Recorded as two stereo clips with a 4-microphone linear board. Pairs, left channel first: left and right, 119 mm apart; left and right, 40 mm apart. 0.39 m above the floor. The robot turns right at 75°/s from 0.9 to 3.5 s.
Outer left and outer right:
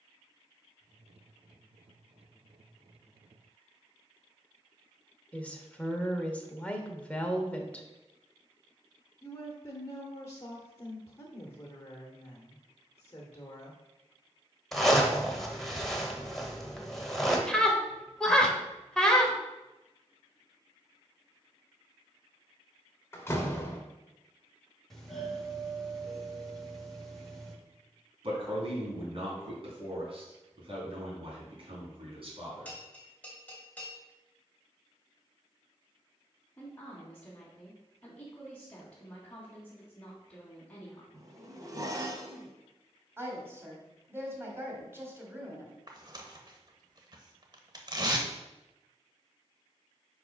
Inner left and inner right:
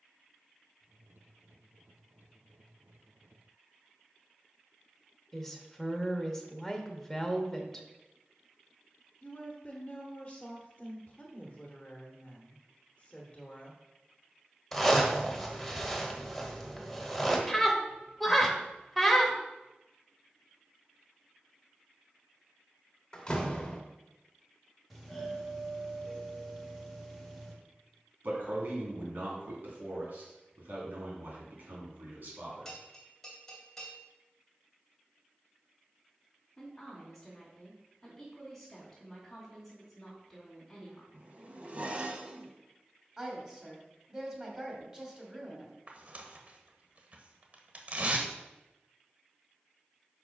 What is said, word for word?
His fur is like velvet. "You have been no worse off than plenty of literary men," said Dora. Ha! Wah! Ha! But Carlene would not quit the forest without knowing what had become of Rita's father. And I, Mister Knightley, am equally stout in my confidence of its not doing them any harm. Idle, sir. There's my garden, just a ruin of...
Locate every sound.
5.3 s a woman speaking: 10° left (ahead or behind), 0.9 m
9.2 s a woman speaking: 25° left (ahead or behind), 1.0 m
14.7 s a zipper: 5° left (ahead or behind), 1.1 m
17.5 s a scream: 5° left (ahead or behind), 1.1 m
23.1 s a door slam: 20° left (ahead or behind), 1.1 m
24.9 s a doorbell: 5° left (ahead or behind), 1.3 m
28.2 s a man speaking: 50° right (ahead or behind), 3.5 m
32.6 s a bell: 15° left (ahead or behind), 2 m
36.6 s a woman speaking: 5° left (ahead or behind), 2.5 m
41.1 s a zipper: 35° right (ahead or behind), 1.0 m
43.2 s a woman speaking: 20° right (ahead or behind), 1.8 m
45.9 s tearing paper: 35° right (ahead or behind), 0.9 m